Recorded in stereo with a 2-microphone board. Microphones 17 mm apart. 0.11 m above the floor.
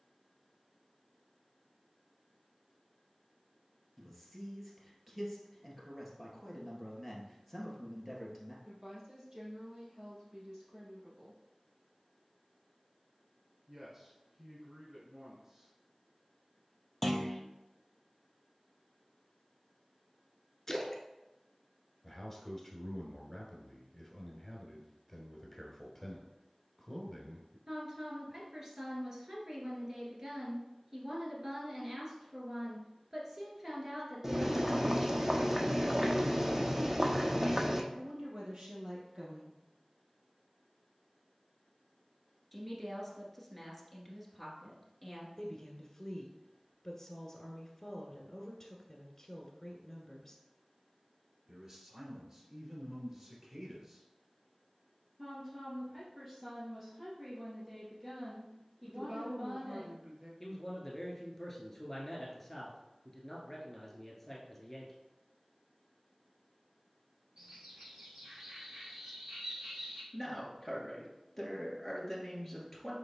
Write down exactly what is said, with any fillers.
He was seized, kissed, and caressed by quite a number of men, some of whom endeavored to ma Devices generally held to be discreditable. Yes, he agreed at once. A house goes to ruin more rapidly if uninhabited than with a careful tenant. Clothing, Tom Tom the Piper's son was hungry when the day begun. He wanted a bun and asked for one, but soon found out that there was no I wonder whether she'll like going. Jimmie Dale slipped his mask into his pocket, and They began to flee, but Saul's army followed and overtook them and killed great numbers. There is silence even among the cicadas. Tom Tom the Piper's son was hungry when the day begun. He The wanted a battle will bun and hardly begin. He was one of the very few persons whom I met at the South who did not recognize me at sight as a Yankee. Now, Cartwright, there are the names of twenty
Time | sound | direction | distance
4.0 | a man speaking | centre (ahead or behind) | 2 m
8.7 | a woman speaking | 30° right (ahead or behind) | 3 m
13.7 | a man speaking | 35° right (ahead or behind) | 3.5 m
17.0 | a clunk | 10° left (ahead or behind) | 1.2 m
20.7 | a splash | 20° left (ahead or behind) | 1.0 m
22.0 | a man speaking | 5° right (ahead or behind) | 1.3 m
27.7 | a woman speaking | 30° right (ahead or behind) | 2 m
34.2 | boiling | 35° right (ahead or behind) | 0.8 m
37.9 | a woman speaking | 45° right (ahead or behind) | 3 m
42.5 | a woman speaking | 5° left (ahead or behind) | 1.6 m
45.4 | a woman speaking | 20° left (ahead or behind) | 1.1 m
51.5 | a man speaking | 35° right (ahead or behind) | 2.5 m
55.2 | a woman speaking | 5° right (ahead or behind) | 2.5 m
58.8 | a woman speaking | 50° right (ahead or behind) | 2 m
60.4 | a man speaking | 20° left (ahead or behind) | 1.4 m
67.4 | a bird | 70° right (ahead or behind) | 3 m
70.1 | a man speaking | 5° left (ahead or behind) | 2 m